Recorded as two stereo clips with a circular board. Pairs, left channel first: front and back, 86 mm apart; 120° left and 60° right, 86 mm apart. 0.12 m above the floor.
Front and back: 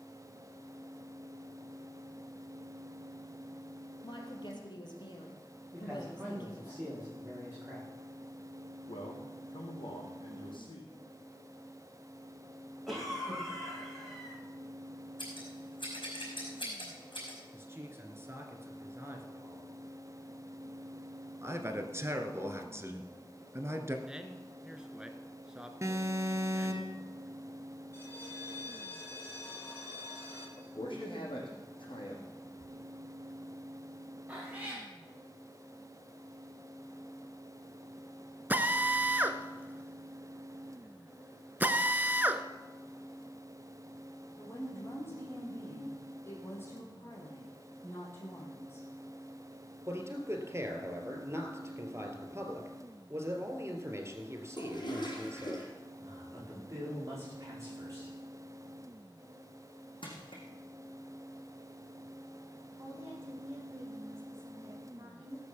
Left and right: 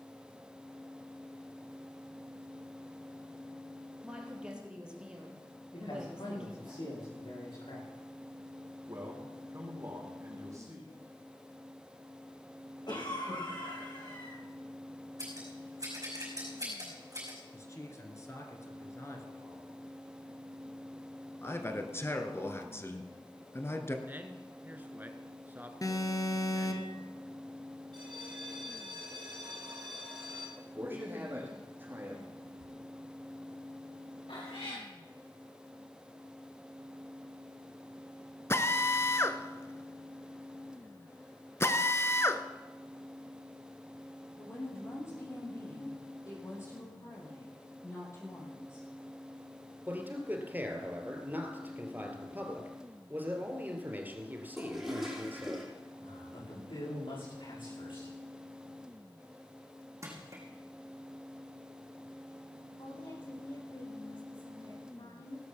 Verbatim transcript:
Well, I could guess what he was feeling. We've had hundreds of seals in various craft. Well, come along and you'll see. His cheeks and the sockets of his eyes are falling. I've had a terrible accident, and I don't. Then your sweat softens. Fortune have a triumph. When the drums began beating, it was to a parley, not to arms. What he took good care, however, not to confide to the public, was that all the information he received, for instance, of uh, the bill must pass first.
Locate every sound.
4.0 s a woman speaking: 15° left, 3.5 m
5.7 s a man speaking: 115° left, 8.5 m
8.9 s a man speaking: 10° right, 4.5 m
12.9 s a cough: 90° left, 6.5 m
15.2 s scissors: 15° right, 5.5 m
17.5 s a man speaking: 140° left, 2 m
21.4 s a man speaking: 155° left, 1.4 m
24.1 s a man speaking: 105° right, 1.2 m
25.8 s an alarm: 140° left, 1.4 m
27.9 s a bell: 55° right, 4.5 m
30.6 s a man speaking: 5° left, 5 m
32.6 s a thud: 90° right, 2.5 m
34.3 s a cat meowing: 110° left, 4.5 m
38.5 s a drill: 135° left, 0.7 m
44.4 s a woman speaking: 65° left, 3.5 m
49.9 s a man speaking: 125° right, 2 m
54.6 s a toilet flushing: 25° left, 4.5 m
56.0 s a man speaking: 125° left, 8 m
60.0 s crushing: 10° right, 5 m
62.8 s a woman speaking: 125° left, 7 m